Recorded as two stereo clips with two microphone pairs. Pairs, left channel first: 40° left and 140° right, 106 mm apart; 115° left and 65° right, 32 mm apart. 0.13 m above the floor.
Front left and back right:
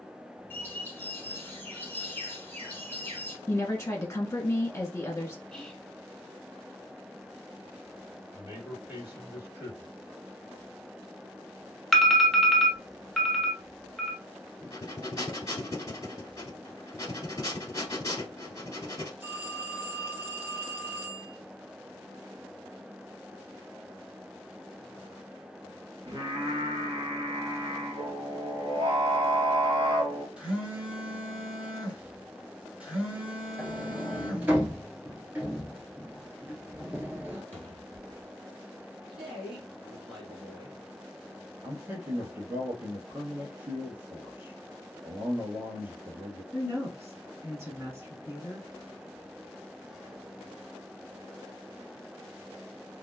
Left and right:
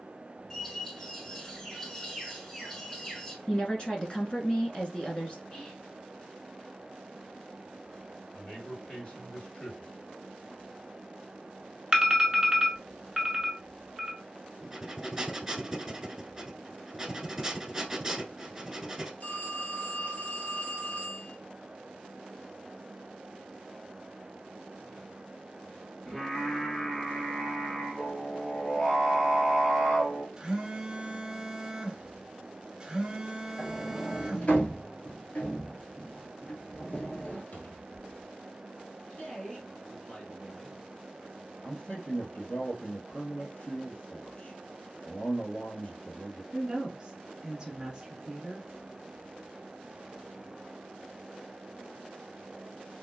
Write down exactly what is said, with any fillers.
He never tried to comfort me as the others. They were facing this trip. I'm thinking of developing a permanent field force along the lines of the Legion. Who knows? Answered Master Peter.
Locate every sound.
0.5 s a bird: 65° left, 0.9 m
3.5 s a woman speaking: 80° left, 1.3 m
5.5 s whispering: 110° left, 1.2 m
8.3 s a man speaking: 160° left, 2 m
11.9 s an alarm: 50° right, 1.0 m
14.6 s breathing: 5° left, 0.9 m
19.2 s a phone ringing: 150° left, 1.3 m
26.1 s singing: 165° right, 1.4 m
30.4 s a phone buzzing: 75° right, 1.5 m
33.6 s a sliding door: 155° left, 1.4 m
37.5 s a cupboard door: 110° left, 0.9 m
39.1 s a man speaking: 140° left, 1.6 m
41.6 s a man speaking: 155° left, 2.5 m
46.5 s a woman speaking: 105° right, 1.3 m